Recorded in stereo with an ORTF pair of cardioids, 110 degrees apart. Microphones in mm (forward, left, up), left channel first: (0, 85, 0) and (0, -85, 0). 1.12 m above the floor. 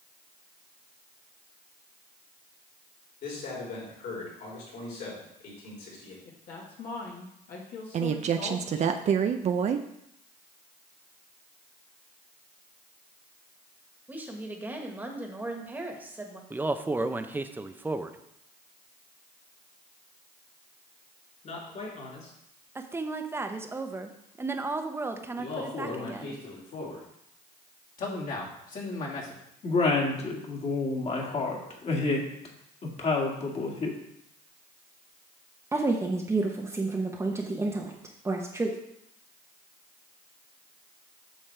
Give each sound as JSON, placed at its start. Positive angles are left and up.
{"t": 3.2, "sound": "a man speaking", "azimuth_deg": 70, "distance_m": 4.5}
{"t": 6.2, "sound": "a woman speaking", "azimuth_deg": 65, "distance_m": 1.7}
{"t": 7.9, "sound": "a woman speaking", "azimuth_deg": -40, "distance_m": 0.5}
{"t": 14.1, "sound": "a woman speaking", "azimuth_deg": -10, "distance_m": 1.6}
{"t": 16.5, "sound": "a man speaking", "azimuth_deg": -10, "distance_m": 0.6}
{"t": 21.4, "sound": "a man speaking", "azimuth_deg": 45, "distance_m": 3.5}
{"t": 22.8, "sound": "a woman speaking", "azimuth_deg": -15, "distance_m": 0.9}
{"t": 25.4, "sound": "a man speaking", "azimuth_deg": 65, "distance_m": 3.5}
{"t": 28.0, "sound": "a man speaking", "azimuth_deg": 55, "distance_m": 2.5}
{"t": 29.6, "sound": "a woman speaking", "azimuth_deg": 40, "distance_m": 2.0}
{"t": 35.7, "sound": "a woman speaking", "azimuth_deg": -15, "distance_m": 0.9}